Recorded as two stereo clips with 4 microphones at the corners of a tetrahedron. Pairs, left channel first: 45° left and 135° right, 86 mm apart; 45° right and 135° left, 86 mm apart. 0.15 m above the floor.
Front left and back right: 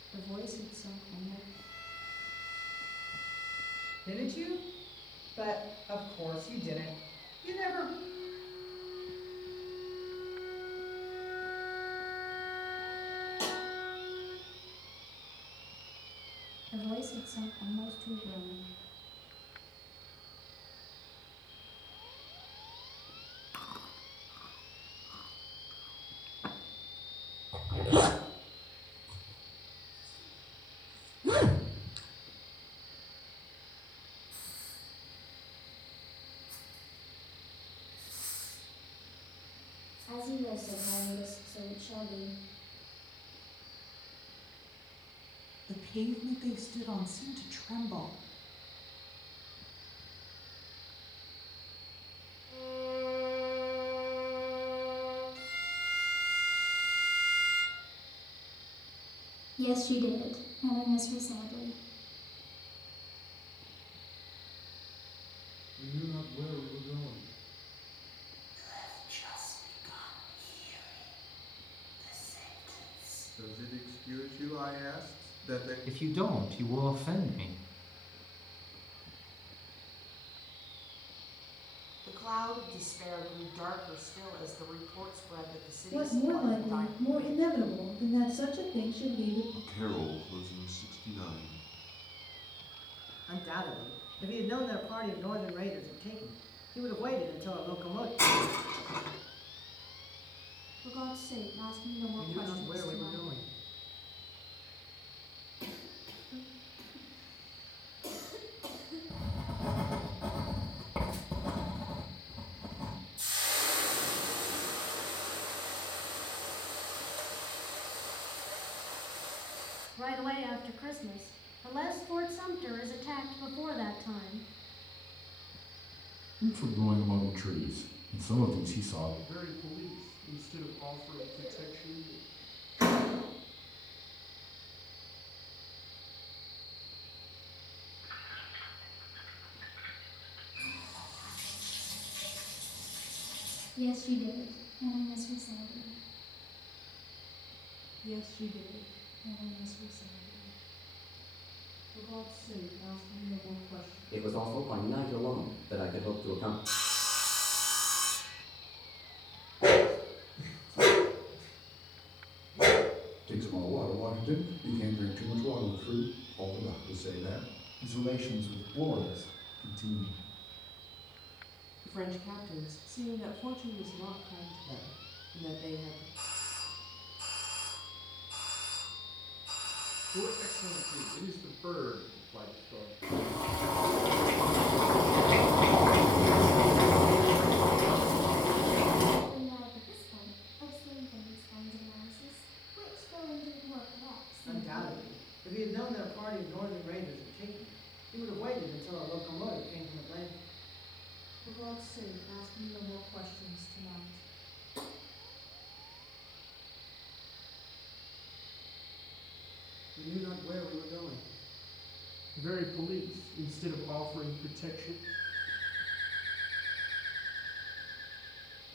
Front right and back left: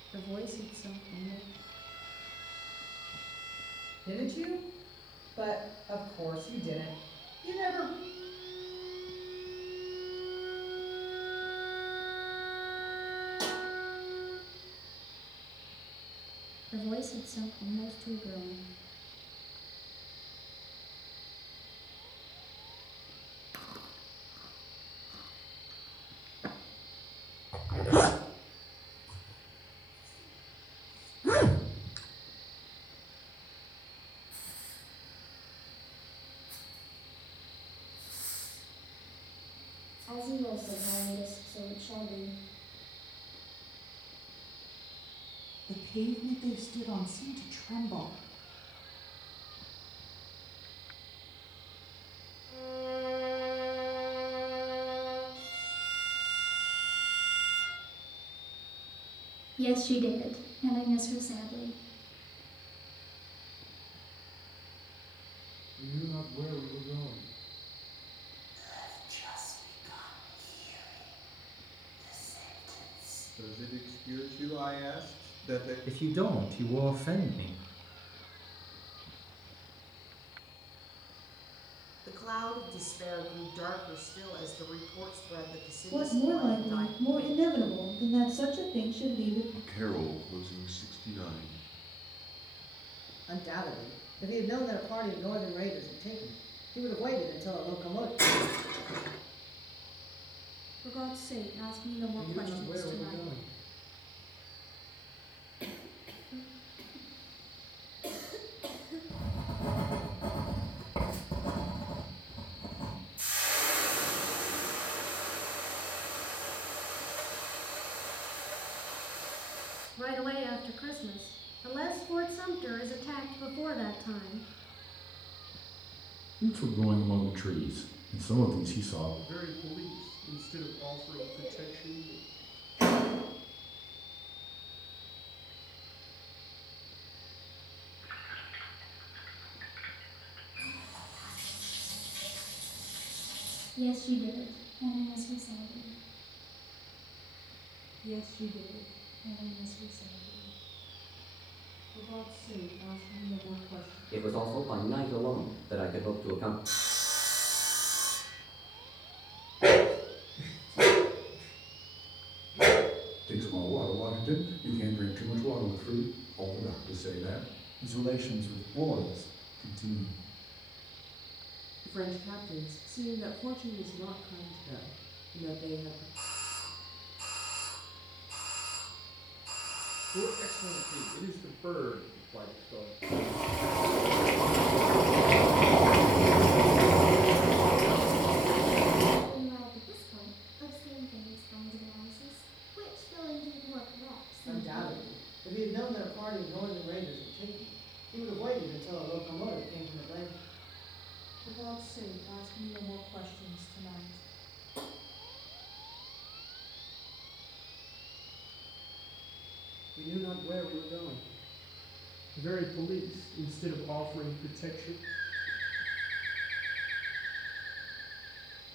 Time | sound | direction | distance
0.1 | a woman speaking | 175° right | 1.4 m
1.5 | a violin | 105° left | 2.5 m
4.1 | a woman speaking | 115° left | 3 m
8.0 | a flute | 35° left | 4 m
13.4 | a snare drum | 100° left | 5 m
16.7 | a woman speaking | 130° right | 1.2 m
23.5 | chewing | 100° left | 0.7 m
27.5 | a zipper | 110° right | 0.8 m
34.3 | a hiss | 30° left | 4 m
40.1 | a woman speaking | 60° left | 3.5 m
45.7 | a woman speaking | 50° right | 2.5 m
52.5 | a violin | 75° left | 5 m
55.4 | a violin | 45° right | 3 m
59.6 | a woman speaking | 25° left | 1.7 m
65.8 | a man speaking | 110° left | 4 m
68.6 | whispering | 110° left | 3 m
73.4 | a man speaking | 175° left | 1.7 m
75.9 | a man speaking | 155° left | 1.2 m
82.1 | a woman speaking | 70° right | 1.7 m
85.9 | a woman speaking | 55° left | 3 m
89.5 | a man speaking | 65° left | 1.6 m
93.3 | a man speaking | 15° right | 1.6 m
98.2 | breaking glass | straight ahead | 0.9 m
100.8 | a woman speaking | 135° right | 1.3 m
102.2 | a man speaking | 75° right | 1.5 m
105.6 | a cough | 160° right | 2 m
109.1 | writing | 40° right | 2.5 m
113.2 | frying | 155° right | 1.9 m
120.0 | a woman speaking | 85° right | 1.3 m
126.4 | a man speaking | 125° right | 1.5 m
129.2 | a man speaking | 35° left | 2.0 m
131.2 | a door slam | 175° right | 1.5 m
138.0 | keys jangling | 40° left | 4.5 m
140.5 | a running tap | 60° left | 4 m
143.8 | a woman speaking | 95° left | 3.5 m
148.0 | a woman speaking | 85° left | 3.5 m
151.9 | a woman speaking | 110° left | 4 m
154.1 | a man speaking | 60° left | 4 m
156.7 | sawing | 130° left | 0.8 m
159.6 | a dog barking | 45° left | 5 m
163.3 | a man speaking | 45° left | 4.5 m
167.8 | a man speaking | 95° left | 3.5 m
171.8 | a woman speaking | 125° left | 1.2 m
176.2 | a doorbell | 45° left | 4.5 m
180.1 | a man speaking | 175° left | 1.5 m
183.0 | boiling | 35° left | 2.5 m
189.3 | a woman speaking | 60° left | 1.4 m
194.5 | a man speaking | 105° left | 3.5 m
201.4 | a woman speaking | 35° left | 4 m
204.8 | tapping | 15° left | 3 m
210.0 | a man speaking | straight behind | 1.8 m
212.4 | a man speaking | 80° right | 1.7 m
215.0 | a bird | 30° left | 0.7 m